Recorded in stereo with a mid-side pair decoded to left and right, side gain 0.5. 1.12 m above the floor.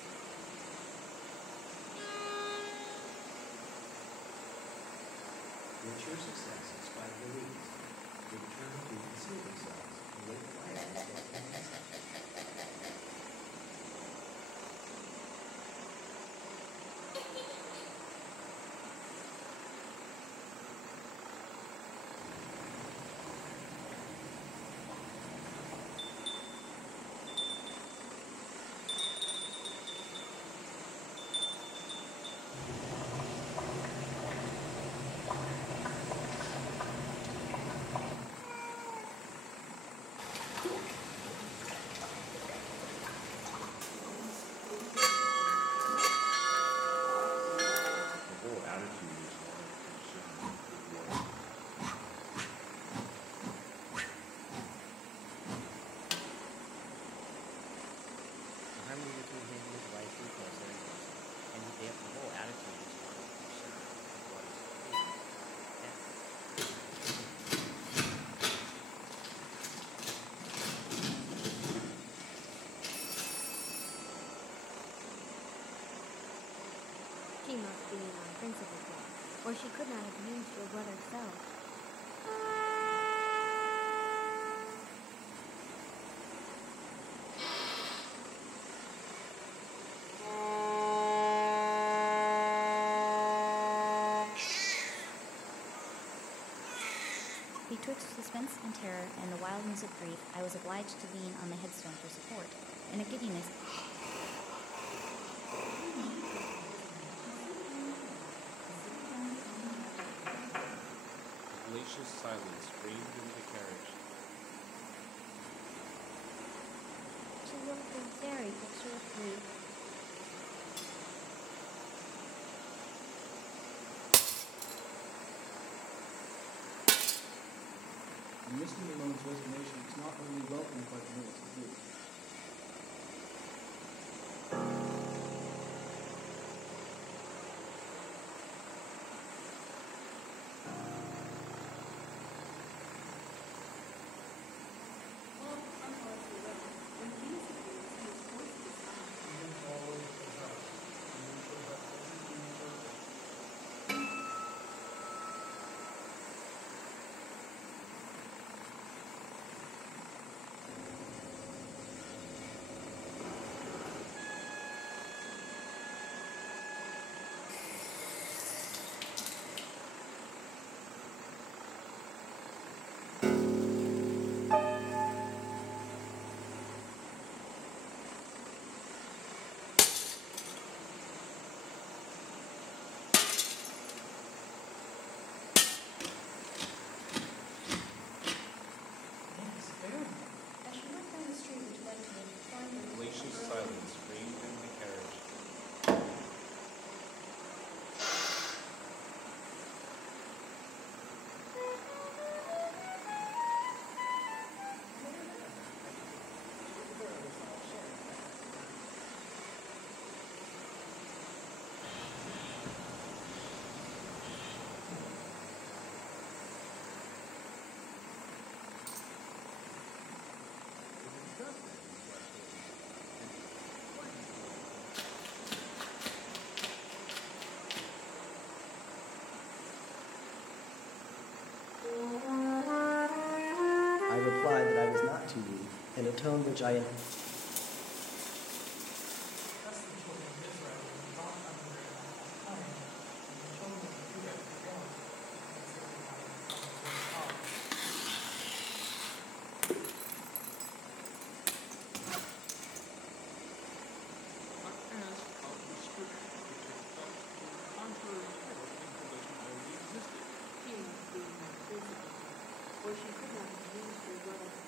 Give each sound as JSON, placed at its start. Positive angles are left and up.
{"t": 1.9, "sound": "a violin", "azimuth_deg": 35, "distance_m": 3.0}
{"t": 5.8, "sound": "a man speaking", "azimuth_deg": 60, "distance_m": 3.0}
{"t": 10.7, "sound": "a squeak", "azimuth_deg": 45, "distance_m": 1.2}
{"t": 17.1, "sound": "a giggle", "azimuth_deg": 50, "distance_m": 2.5}
{"t": 22.1, "sound": "boiling", "azimuth_deg": 45, "distance_m": 4.0}
{"t": 26.0, "sound": "a bell", "azimuth_deg": 10, "distance_m": 1.2}
{"t": 32.5, "sound": "boiling", "azimuth_deg": 45, "distance_m": 4.5}
{"t": 38.3, "sound": "a cat meowing", "azimuth_deg": 0, "distance_m": 1.8}
{"t": 40.2, "sound": "a bird", "azimuth_deg": 50, "distance_m": 1.9}
{"t": 43.8, "sound": "a chime", "azimuth_deg": -20, "distance_m": 1.5}
{"t": 48.3, "sound": "a man speaking", "azimuth_deg": -45, "distance_m": 0.8}
{"t": 50.4, "sound": "a whoosh", "azimuth_deg": -25, "distance_m": 0.9}
{"t": 56.1, "sound": "a snare drum", "azimuth_deg": 60, "distance_m": 0.7}
{"t": 58.8, "sound": "a man speaking", "azimuth_deg": -50, "distance_m": 0.6}
{"t": 62.0, "sound": "a man speaking", "azimuth_deg": 20, "distance_m": 0.7}
{"t": 64.9, "sound": "a violin", "azimuth_deg": 70, "distance_m": 0.6}
{"t": 66.6, "sound": "scissors", "azimuth_deg": 65, "distance_m": 2.5}
{"t": 72.9, "sound": "a phone ringing", "azimuth_deg": 15, "distance_m": 2.0}
{"t": 77.4, "sound": "a woman speaking", "azimuth_deg": 25, "distance_m": 0.5}
{"t": 82.2, "sound": "a trumpet", "azimuth_deg": -50, "distance_m": 0.5}
{"t": 87.3, "sound": "a drill", "azimuth_deg": 60, "distance_m": 3.5}
{"t": 90.2, "sound": "a violin", "azimuth_deg": 25, "distance_m": 2.5}
{"t": 94.3, "sound": "a baby crying", "azimuth_deg": -30, "distance_m": 1.0}
{"t": 97.7, "sound": "a woman speaking", "azimuth_deg": 10, "distance_m": 0.6}
{"t": 103.6, "sound": "breathing", "azimuth_deg": 40, "distance_m": 2.5}
{"t": 105.6, "sound": "a woman speaking", "azimuth_deg": 50, "distance_m": 3.0}
{"t": 110.0, "sound": "knocking", "azimuth_deg": 30, "distance_m": 3.0}
{"t": 111.5, "sound": "a man speaking", "azimuth_deg": -60, "distance_m": 0.6}
{"t": 117.5, "sound": "a woman speaking", "azimuth_deg": -10, "distance_m": 0.9}
{"t": 120.8, "sound": "cutlery clinking", "azimuth_deg": 40, "distance_m": 2.5}
{"t": 124.1, "sound": "breaking glass", "azimuth_deg": -70, "distance_m": 0.5}
{"t": 128.4, "sound": "a man speaking", "azimuth_deg": -20, "distance_m": 1.2}
{"t": 134.5, "sound": "a piano", "azimuth_deg": -25, "distance_m": 0.8}
{"t": 140.6, "sound": "a piano", "azimuth_deg": 55, "distance_m": 3.0}
{"t": 145.4, "sound": "a woman speaking", "azimuth_deg": 20, "distance_m": 2.5}
{"t": 149.2, "sound": "a man speaking", "azimuth_deg": 60, "distance_m": 3.0}
{"t": 153.9, "sound": "a guitar", "azimuth_deg": -5, "distance_m": 1.7}
{"t": 160.7, "sound": "running footsteps", "azimuth_deg": 45, "distance_m": 3.5}
{"t": 164.2, "sound": "a trumpet", "azimuth_deg": -45, "distance_m": 1.3}
{"t": 167.5, "sound": "a running tap", "azimuth_deg": 70, "distance_m": 1.0}
{"t": 173.2, "sound": "a piano", "azimuth_deg": -30, "distance_m": 1.0}
{"t": 179.8, "sound": "breaking glass", "azimuth_deg": 60, "distance_m": 0.6}
{"t": 186.0, "sound": "scissors", "azimuth_deg": -5, "distance_m": 1.4}
{"t": 189.3, "sound": "a woman speaking", "azimuth_deg": 60, "distance_m": 2.0}
{"t": 190.6, "sound": "a woman speaking", "azimuth_deg": 10, "distance_m": 2.5}
{"t": 192.8, "sound": "a man speaking", "azimuth_deg": -10, "distance_m": 1.7}
{"t": 195.8, "sound": "a door slam", "azimuth_deg": -60, "distance_m": 1.0}
{"t": 197.9, "sound": "a drill", "azimuth_deg": 55, "distance_m": 2.5}
{"t": 201.5, "sound": "a flute", "azimuth_deg": 45, "distance_m": 0.6}
{"t": 204.9, "sound": "a man speaking", "azimuth_deg": 35, "distance_m": 2.0}
{"t": 211.8, "sound": "a bird", "azimuth_deg": 50, "distance_m": 1.2}
{"t": 214.9, "sound": "a microwave", "azimuth_deg": 50, "distance_m": 3.0}
{"t": 218.9, "sound": "a dropped coin", "azimuth_deg": -30, "distance_m": 1.3}
{"t": 221.0, "sound": "a man speaking", "azimuth_deg": 60, "distance_m": 1.1}
{"t": 224.9, "sound": "crumpling", "azimuth_deg": 30, "distance_m": 1.9}
{"t": 231.8, "sound": "a flute", "azimuth_deg": 20, "distance_m": 0.9}
{"t": 234.1, "sound": "a man speaking", "azimuth_deg": 60, "distance_m": 1.1}
{"t": 237.0, "sound": "frying", "azimuth_deg": 55, "distance_m": 2.5}
{"t": 239.6, "sound": "a woman speaking", "azimuth_deg": 70, "distance_m": 4.0}
{"t": 246.5, "sound": "tearing paper", "azimuth_deg": 30, "distance_m": 1.2}
{"t": 249.8, "sound": "a zipper", "azimuth_deg": -50, "distance_m": 1.3}
{"t": 254.6, "sound": "a man speaking", "azimuth_deg": 50, "distance_m": 0.8}
{"t": 260.6, "sound": "a woman speaking", "azimuth_deg": 25, "distance_m": 2.5}